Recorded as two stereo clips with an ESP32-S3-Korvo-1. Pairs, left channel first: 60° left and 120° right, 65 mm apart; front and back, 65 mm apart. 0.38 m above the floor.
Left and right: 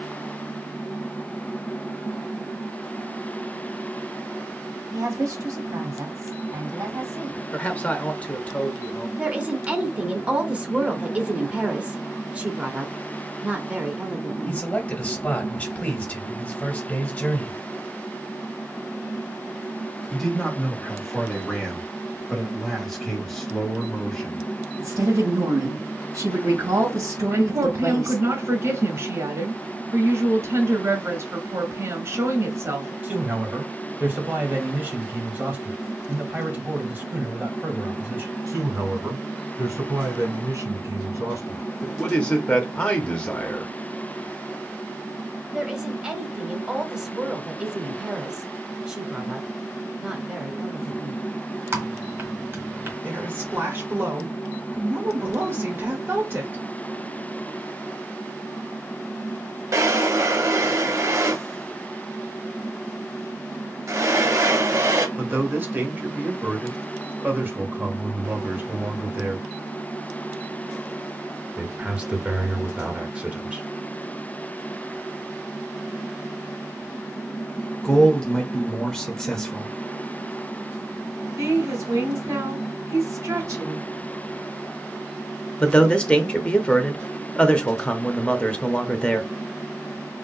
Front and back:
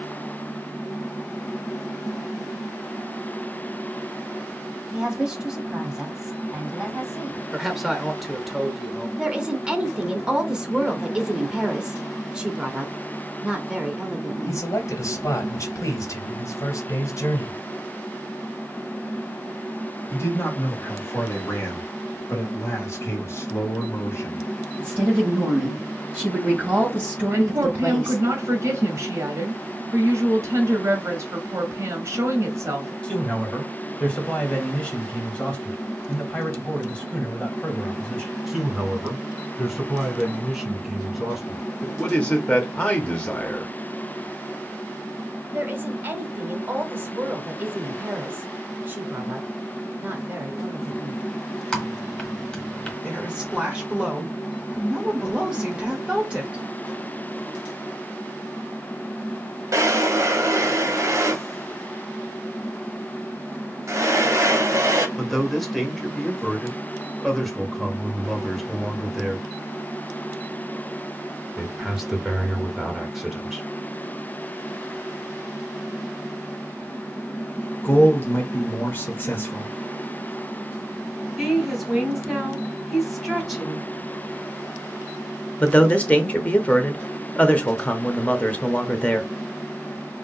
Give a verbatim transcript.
He has wished to surprise us, and let us in. Perhaps I ought to have told you. There isn't anything in all this world that isn't in Paris, she brought up, not very elegantly. He selected a spot which pleased him in his first day's journey. He did not know how far they ran, but at last came a slower motion. Instead of ignoring, she would recall the story of the place. Poor Pam could not forget him, she added, her usual tender reverence for poor Pam showing itself. Soon, however, their supply of ammunition became exhausted, and the pirates boarded the schooner without further opposition. Soon, however, their supply of ammunition became exhausted. But what is it that I desire? There isn't anything in all this world that isn't in Paris, she brought up, not very elegantly. They heard a splash below, but no one below seemed to have felt it. But though this danger be averted, others will come when the mother is no longer there. They passed the barrier without accident. Gold might be more successful. Seeing his wings now, he's stretching. But though this danger be averted, others will come when the mother is no longer there.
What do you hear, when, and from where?
4.9 s a woman speaking: 105° right, 2.5 m
7.5 s a man speaking: 90° left, 0.9 m
9.2 s a woman speaking: 125° right, 1.0 m
14.5 s a man speaking: 10° right, 2.5 m
20.1 s a man speaking: 20° right, 2.0 m
24.8 s a woman speaking: 110° right, 1.9 m
27.3 s a woman speaking: 150° right, 2.0 m
33.0 s a man speaking: 70° right, 1.9 m
38.5 s a man speaking: 95° right, 3 m
41.8 s a man speaking: 30° left, 0.8 m
45.5 s a woman speaking: 175° left, 1.2 m
51.7 s typing on a keyboard: 75° right, 1.3 m
53.0 s a woman speaking: 115° right, 1.6 m
59.7 s a drawer: 150° right, 1.2 m
65.2 s a man speaking: 85° right, 1.5 m
71.6 s a man speaking: 100° right, 1.4 m
77.8 s a man speaking: 10° right, 1.0 m
81.4 s a woman speaking: 95° right, 2.5 m
85.6 s a man speaking: 15° left, 0.8 m